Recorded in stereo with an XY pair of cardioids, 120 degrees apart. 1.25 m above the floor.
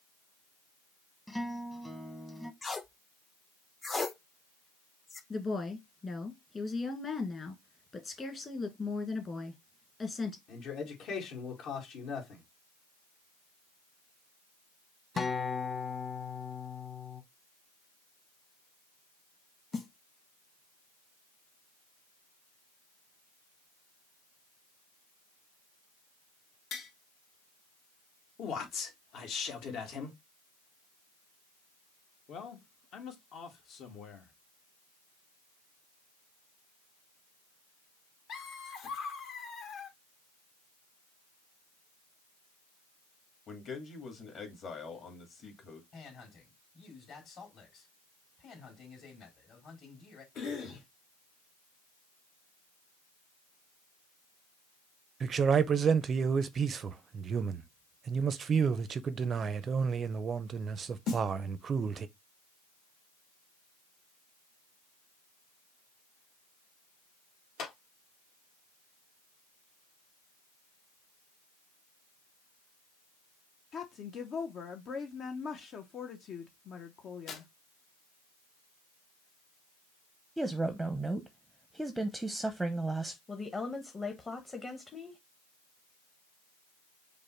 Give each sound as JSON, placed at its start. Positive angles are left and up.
{"t": 1.3, "sound": "a guitar", "azimuth_deg": 5, "distance_m": 0.9}
{"t": 2.6, "sound": "tape being pulled", "azimuth_deg": 25, "distance_m": 0.7}
{"t": 5.3, "sound": "a woman speaking", "azimuth_deg": 25, "distance_m": 1.6}
{"t": 10.5, "sound": "a man speaking", "azimuth_deg": 65, "distance_m": 1.9}
{"t": 15.2, "sound": "a guitar", "azimuth_deg": 25, "distance_m": 0.6}
{"t": 19.7, "sound": "a snare drum", "azimuth_deg": 30, "distance_m": 1.5}
{"t": 26.7, "sound": "tapping", "azimuth_deg": 50, "distance_m": 0.9}
{"t": 28.4, "sound": "a man speaking", "azimuth_deg": 65, "distance_m": 1.6}
{"t": 32.3, "sound": "a man speaking", "azimuth_deg": 60, "distance_m": 1.4}
{"t": 38.3, "sound": "laughter", "azimuth_deg": 60, "distance_m": 1.7}
{"t": 43.5, "sound": "a man speaking", "azimuth_deg": 45, "distance_m": 1.9}
{"t": 45.9, "sound": "a man speaking", "azimuth_deg": 50, "distance_m": 3.0}
{"t": 50.4, "sound": "a cough", "azimuth_deg": 60, "distance_m": 1.8}
{"t": 55.2, "sound": "a man speaking", "azimuth_deg": -40, "distance_m": 0.5}
{"t": 61.1, "sound": "a snare drum", "azimuth_deg": 55, "distance_m": 1.7}
{"t": 67.6, "sound": "a clap", "azimuth_deg": 65, "distance_m": 1.8}
{"t": 73.7, "sound": "a woman speaking", "azimuth_deg": 50, "distance_m": 0.7}
{"t": 77.3, "sound": "tearing paper", "azimuth_deg": 55, "distance_m": 0.9}
{"t": 80.4, "sound": "a woman speaking", "azimuth_deg": -10, "distance_m": 0.7}
{"t": 83.3, "sound": "a woman speaking", "azimuth_deg": 20, "distance_m": 0.9}